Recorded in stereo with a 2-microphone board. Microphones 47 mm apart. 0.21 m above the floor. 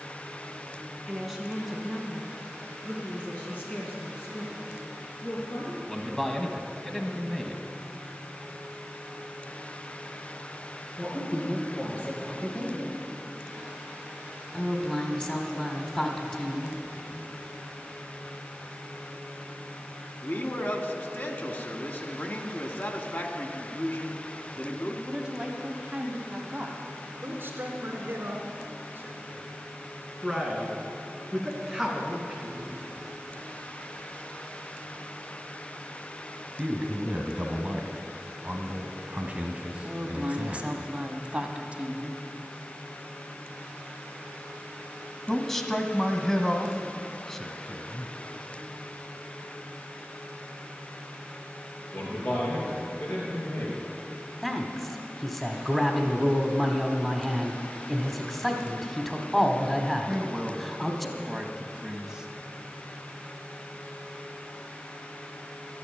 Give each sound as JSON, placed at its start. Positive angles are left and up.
{"t": 1.1, "sound": "a woman speaking", "side_deg": -5, "distance_m": 2.5}
{"t": 5.9, "sound": "a man speaking", "side_deg": 10, "distance_m": 1.3}
{"t": 11.0, "sound": "a woman speaking", "side_deg": 25, "distance_m": 4.0}
{"t": 14.5, "sound": "a woman speaking", "side_deg": 20, "distance_m": 1.5}
{"t": 20.2, "sound": "a man speaking", "side_deg": 50, "distance_m": 1.6}
{"t": 25.1, "sound": "a woman speaking", "side_deg": -20, "distance_m": 1.3}
{"t": 27.2, "sound": "a man speaking", "side_deg": -50, "distance_m": 2.5}
{"t": 30.2, "sound": "a man speaking", "side_deg": 5, "distance_m": 2.5}
{"t": 36.5, "sound": "a man speaking", "side_deg": -30, "distance_m": 1.8}
{"t": 39.8, "sound": "a woman speaking", "side_deg": -25, "distance_m": 1.3}
{"t": 45.3, "sound": "a man speaking", "side_deg": 5, "distance_m": 1.3}
{"t": 51.9, "sound": "a man speaking", "side_deg": 60, "distance_m": 4.5}
{"t": 54.4, "sound": "a man speaking", "side_deg": 5, "distance_m": 1.0}
{"t": 60.1, "sound": "a man speaking", "side_deg": -10, "distance_m": 1.2}